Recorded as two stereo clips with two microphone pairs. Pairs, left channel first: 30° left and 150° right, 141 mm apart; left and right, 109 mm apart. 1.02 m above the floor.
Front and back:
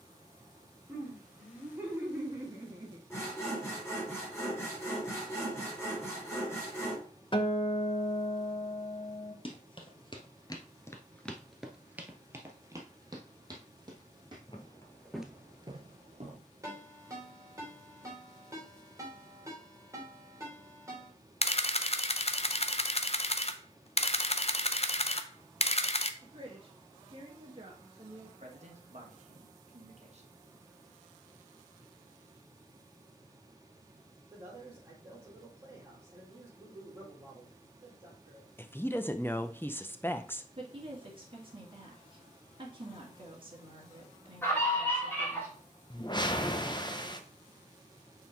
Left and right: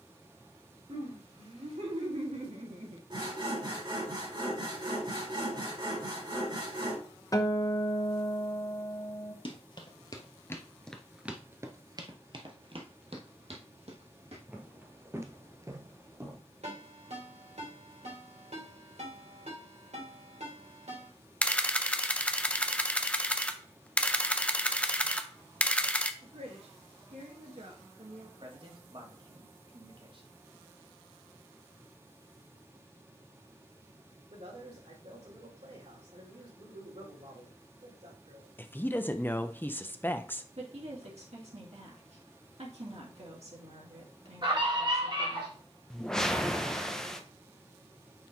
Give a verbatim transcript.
President Barbecue Communication. With others, I built a little playhouse and I've used Blue Blue Rubble Bobble. If he doesn't know, he suspects. But Edith expects me back. I cannot go, said Margaret.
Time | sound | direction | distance
0.9 | laughter | 70° right | 3.5 m
3.1 | sawing | 45° right | 3.5 m
7.3 | a guitar | 55° left | 0.9 m
9.4 | running footsteps | 65° left | 1.6 m
14.5 | footsteps | 15° right | 1.5 m
16.6 | a ringtone | 85° right | 3 m
21.4 | a camera shutter | 15° left | 0.5 m
26.2 | a woman speaking | 100° right | 1.2 m
28.4 | a man speaking | 125° right | 1.7 m
34.3 | a man speaking | 75° right | 3 m
38.6 | a woman speaking | 70° left | 0.5 m
40.6 | a woman speaking | 100° right | 2.5 m
44.4 | a scream | 45° right | 2.5 m
45.9 | a whoosh | 10° left | 0.7 m